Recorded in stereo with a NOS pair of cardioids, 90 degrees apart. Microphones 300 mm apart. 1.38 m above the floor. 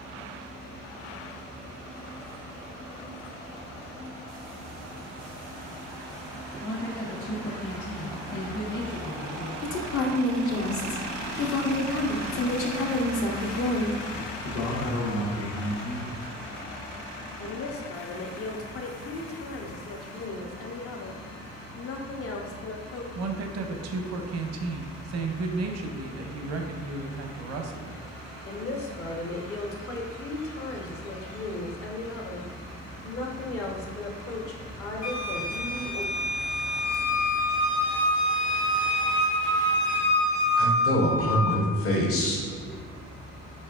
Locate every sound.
6.6 s a woman speaking: 40° left, 1.1 m
9.6 s a woman speaking: 50° left, 0.8 m
14.4 s a man speaking: 65° left, 1.2 m
17.4 s a woman speaking: 55° left, 0.8 m
23.1 s a woman speaking: 65° right, 0.7 m
28.4 s a woman speaking: 50° left, 1.0 m
35.0 s a flute: 65° left, 1.5 m
40.6 s a man speaking: 50° left, 1.1 m